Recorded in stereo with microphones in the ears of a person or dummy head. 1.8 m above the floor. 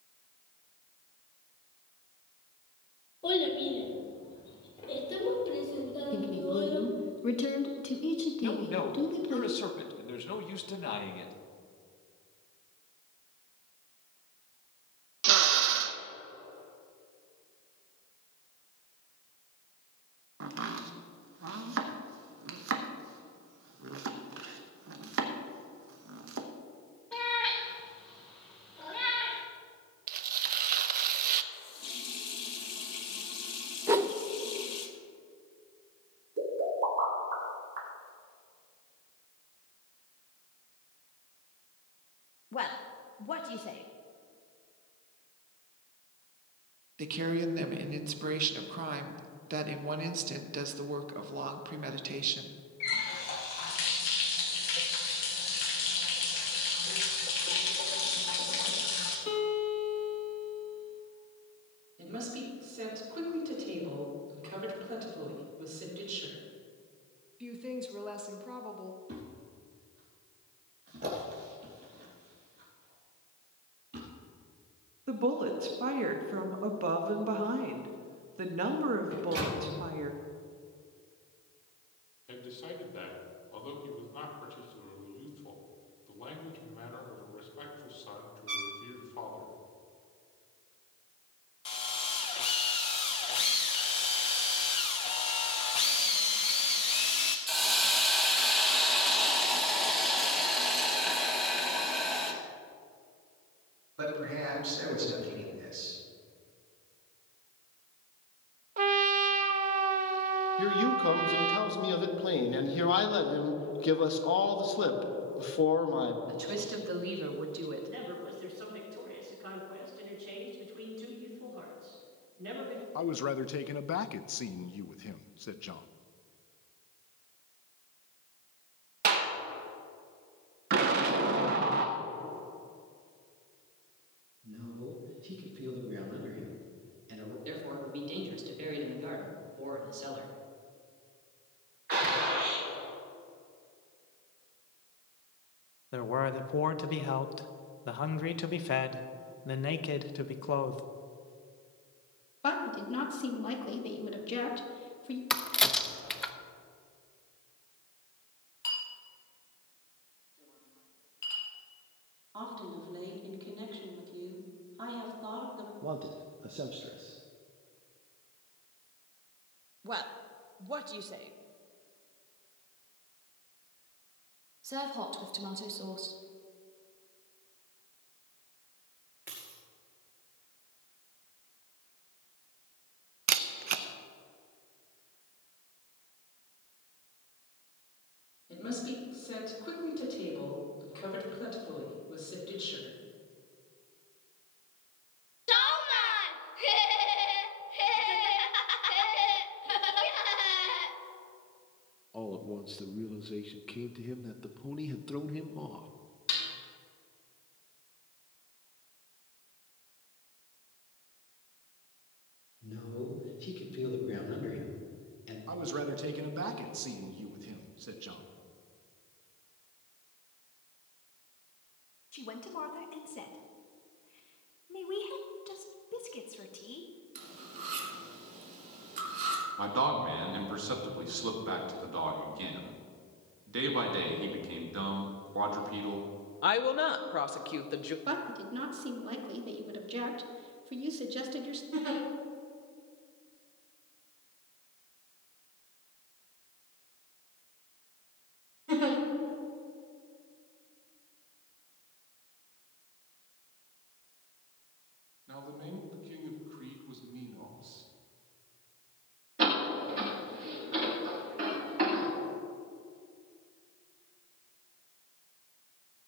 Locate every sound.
3.2 s a child speaking: 35° left (ahead or behind), 2.5 m
6.1 s a woman speaking: 25° left (ahead or behind), 1.3 m
8.4 s a man speaking: 60° left (ahead or behind), 1.5 m
15.2 s a drill: 70° right (ahead or behind), 0.7 m
20.4 s chopping: 75° right (ahead or behind), 1.0 m
27.1 s a cat meowing: centre (ahead or behind), 1.3 m
30.1 s tearing paper: 45° right (ahead or behind), 0.7 m
31.5 s a running tap: 35° left (ahead or behind), 1.9 m
33.9 s a whoosh: 5° right (ahead or behind), 0.6 m
36.4 s a pop: 60° right (ahead or behind), 3 m
42.5 s a woman speaking: 25° left (ahead or behind), 0.7 m
47.0 s a woman speaking: 40° right (ahead or behind), 1.0 m
52.8 s a running tap: 40° left (ahead or behind), 1.1 m
59.3 s a guitar: 45° left (ahead or behind), 1.9 m
62.0 s a woman speaking: 40° right (ahead or behind), 4.5 m
67.4 s a woman speaking: 5° left (ahead or behind), 1.3 m
69.1 s a thud: 50° right (ahead or behind), 4 m
75.1 s a woman speaking: 50° right (ahead or behind), 1.1 m
79.1 s a microwave: 50° right (ahead or behind), 4 m
82.3 s a man speaking: 55° left (ahead or behind), 3 m
88.5 s a trumpet: 80° right, 4.5 m
91.7 s a drill: 20° left (ahead or behind), 0.5 m
97.5 s a hiss: 10° left (ahead or behind), 1.4 m
104.0 s a man speaking: 85° right, 4 m
108.8 s a trumpet: 35° right (ahead or behind), 0.7 m
110.6 s a man speaking: 80° left, 1.3 m
116.3 s a woman speaking: 70° right (ahead or behind), 1.5 m
117.9 s a man speaking: 75° right (ahead or behind), 3.5 m
123.0 s a man speaking: 55° left (ahead or behind), 0.5 m
129.0 s a clap: 45° right (ahead or behind), 1.6 m
130.7 s an explosion: 45° right (ahead or behind), 0.7 m
134.4 s a man speaking: 75° right (ahead or behind), 4.5 m
137.4 s a man speaking: 35° right (ahead or behind), 3 m
141.9 s a gunshot: 60° right (ahead or behind), 4 m
145.9 s a man speaking: 65° left (ahead or behind), 0.8 m
152.4 s a woman speaking: 45° left (ahead or behind), 2 m
155.3 s a crack: 10° left (ahead or behind), 0.8 m
158.6 s a clink: 30° left (ahead or behind), 3 m
162.3 s a woman speaking: 15° right (ahead or behind), 3 m
165.8 s a man speaking: 45° right (ahead or behind), 0.6 m
169.8 s a woman speaking: 15° right (ahead or behind), 0.9 m
174.6 s a woman speaking: 10° right (ahead or behind), 1.5 m
179.3 s a dropped coin: 10° right (ahead or behind), 2.5 m
183.3 s a camera shutter: 50° right (ahead or behind), 0.5 m
188.5 s a woman speaking: 40° left (ahead or behind), 3.5 m
195.5 s laughter: 55° left (ahead or behind), 0.7 m
202.1 s a man speaking: 10° left (ahead or behind), 0.6 m
206.3 s a snare drum: 70° left (ahead or behind), 3.5 m
212.6 s a man speaking: 75° left (ahead or behind), 3 m
215.5 s a man speaking: 75° right (ahead or behind), 1.2 m
222.1 s a woman speaking: 30° left (ahead or behind), 1.1 m
227.2 s cutlery clinking: 35° right (ahead or behind), 3 m
229.6 s a man speaking: 80° right, 1.5 m
236.4 s a woman speaking: 35° left (ahead or behind), 0.5 m
238.1 s a woman speaking: 25° right (ahead or behind), 1.7 m
241.7 s a giggle: 70° right (ahead or behind), 2.5 m
248.7 s a giggle: 40° right (ahead or behind), 2.5 m
255.3 s a man speaking: 55° right (ahead or behind), 1.9 m
259.4 s a door slam: 45° right (ahead or behind), 2.5 m